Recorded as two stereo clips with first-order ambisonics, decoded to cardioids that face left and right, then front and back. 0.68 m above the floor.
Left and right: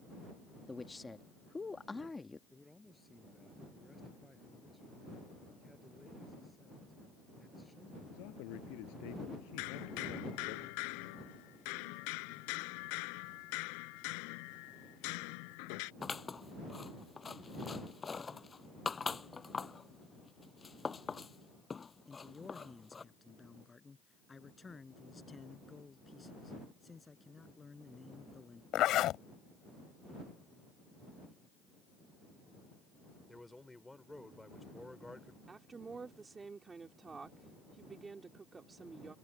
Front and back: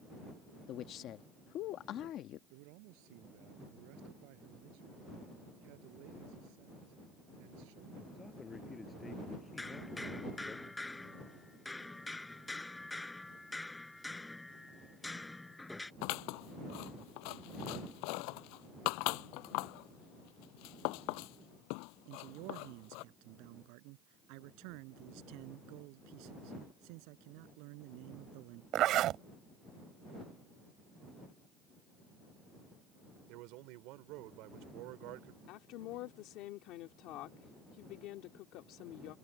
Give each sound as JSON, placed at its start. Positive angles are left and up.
{"t": 0.7, "sound": "a man speaking", "azimuth_deg": 15}
{"t": 2.5, "sound": "a man speaking", "azimuth_deg": 175}
{"t": 8.1, "sound": "a man speaking", "azimuth_deg": 80}
{"t": 9.6, "sound": "hammering", "azimuth_deg": 85}
{"t": 16.0, "sound": "scissors", "azimuth_deg": 15}
{"t": 22.1, "sound": "a man speaking", "azimuth_deg": 165}
{"t": 28.7, "sound": "a zipper", "azimuth_deg": 135}
{"t": 33.3, "sound": "a man speaking", "azimuth_deg": 175}
{"t": 35.5, "sound": "a woman speaking", "azimuth_deg": -20}